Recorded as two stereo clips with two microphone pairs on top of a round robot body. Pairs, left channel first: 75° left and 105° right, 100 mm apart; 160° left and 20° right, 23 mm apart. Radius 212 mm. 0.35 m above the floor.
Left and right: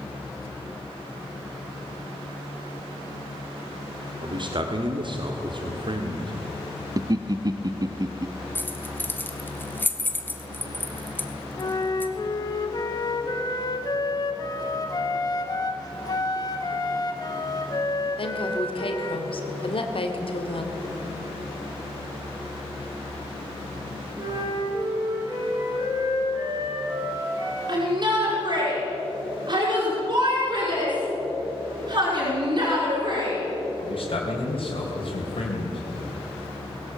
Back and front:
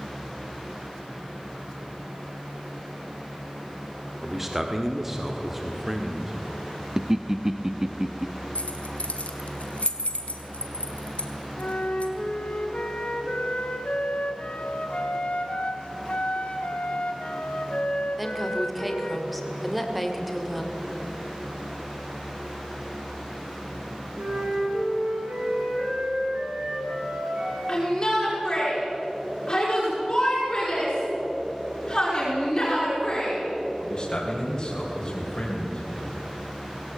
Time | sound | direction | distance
4.2 | a man speaking | 90° right | 1.9 m
7.0 | laughter | 75° right | 1.1 m
8.6 | keys jangling | 145° left | 1.8 m
11.6 | a flute | 130° left | 1.3 m
18.2 | a woman speaking | 65° left | 2.5 m
24.2 | a flute | 55° right | 9.5 m
27.7 | a shout | 145° right | 6 m
33.8 | a man speaking | 100° left | 3.5 m